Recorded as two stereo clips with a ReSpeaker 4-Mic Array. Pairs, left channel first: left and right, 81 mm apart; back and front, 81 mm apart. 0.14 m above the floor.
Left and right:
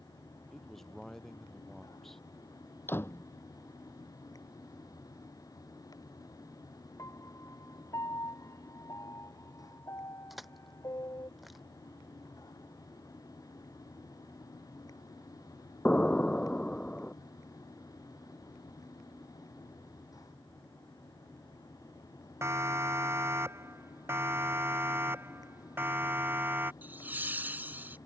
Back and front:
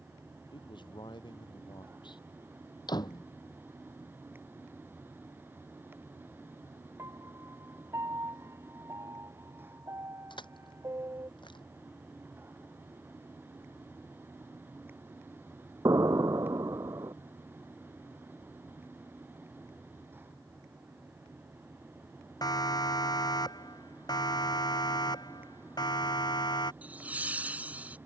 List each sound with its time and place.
0.5 s a man speaking: 175° left
2.9 s a door slam: 150° left
7.0 s a piano: 45° left
10.3 s crushing: straight behind
15.8 s an explosion: 20° left
22.4 s a siren: 145° right; by 26.7 s 155° right
26.8 s laughter: 50° right